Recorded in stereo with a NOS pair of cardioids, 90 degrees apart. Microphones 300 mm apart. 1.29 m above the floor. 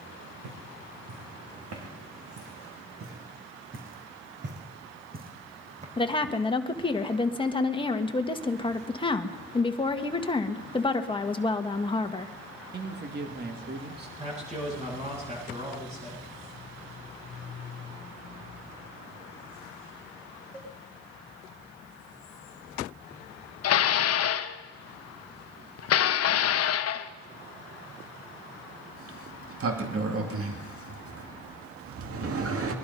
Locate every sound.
0.4 s footsteps: 65° right, 5 m; by 5.9 s 25° right, 3.5 m
6.0 s a woman speaking: 15° left, 1.6 m
12.7 s a man speaking: 35° right, 2.5 m
14.2 s a man speaking: 25° right, 10 m
20.5 s a cowbell: 10° right, 7.5 m
23.6 s dishes clattering: 55° left, 0.8 m
29.0 s a sliding door: 50° right, 2 m